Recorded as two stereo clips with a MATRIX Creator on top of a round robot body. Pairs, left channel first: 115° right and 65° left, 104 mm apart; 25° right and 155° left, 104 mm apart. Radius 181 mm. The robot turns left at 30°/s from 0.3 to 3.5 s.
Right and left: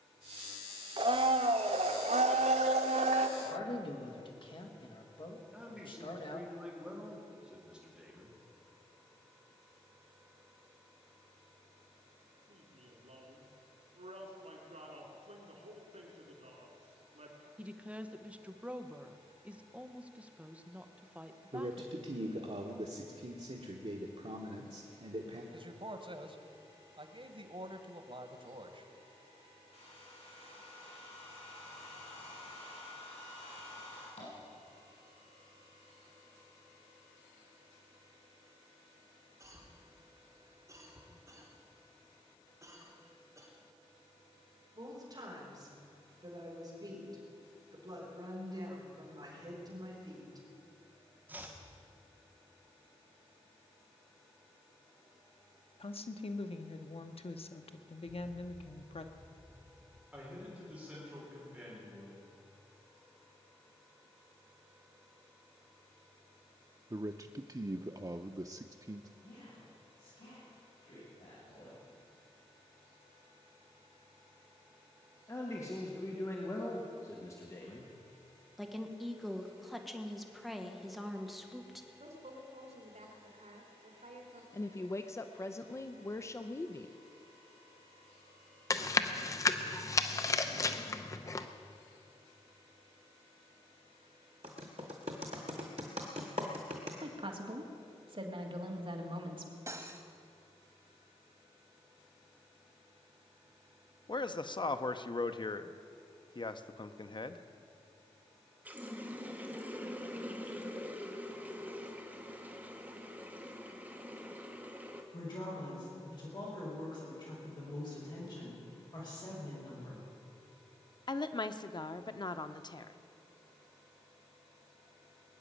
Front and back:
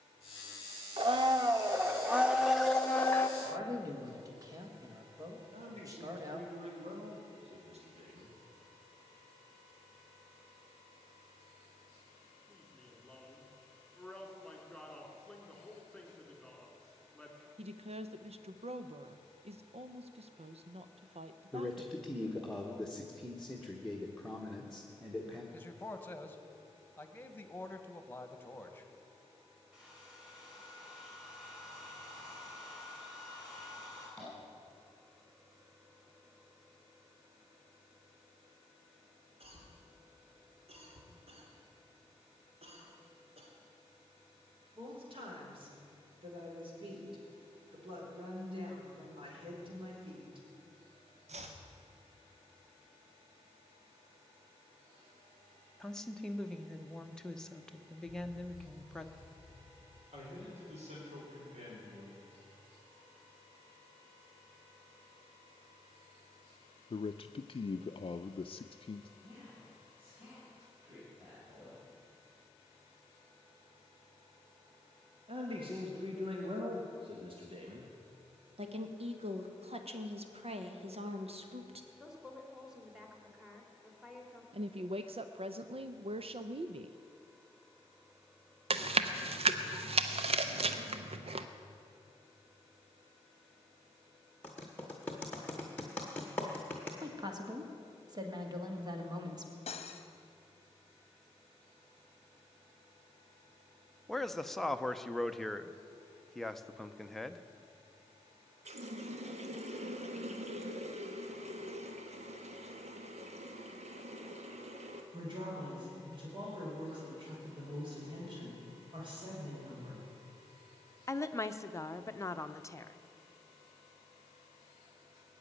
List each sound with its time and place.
1.0 s a blender: 115° left, 0.7 m; by 3.3 s 45° left, 0.7 m
3.4 s a man speaking: 145° right, 2 m
5.5 s a man speaking: 150° left, 2.5 m
12.5 s a man speaking: 65° left, 3 m
17.6 s a woman speaking: 145° left, 0.9 m
21.5 s a man speaking: 65° left, 1.4 m
25.5 s a man speaking: 45° left, 1.5 m
29.7 s a hair dryer: 120° right, 5.5 m
34.2 s tapping: 110° right, 7 m
39.4 s a cough: 130° left, 3 m
44.8 s a woman speaking: 120° left, 4.5 m
51.3 s chopping: 140° left, 1.2 m
55.8 s a woman speaking: 105° right, 1.1 m
58.0 s an explosion: 170° left, 3 m
60.1 s a man speaking: 145° left, 4 m
66.9 s a man speaking: 10° left, 0.5 m
69.2 s a man speaking: 135° right, 7 m
75.3 s a man speaking: 175° right, 1.8 m
78.6 s a woman speaking: 160° left, 1.7 m
82.0 s a woman speaking: 70° left, 2 m
84.5 s a woman speaking: 175° right, 0.6 m
88.7 s chewing: 175° right, 0.6 m
94.4 s typing on a keyboard: 50° left, 0.6 m
97.0 s a woman speaking: 105° left, 1.9 m
99.7 s cutlery clinking: 5° left, 0.8 m
104.1 s a man speaking: 110° right, 0.9 m
108.7 s a running tap: 145° left, 1.0 m
115.1 s a woman speaking: 160° right, 4.5 m
121.1 s a woman speaking: 80° right, 0.9 m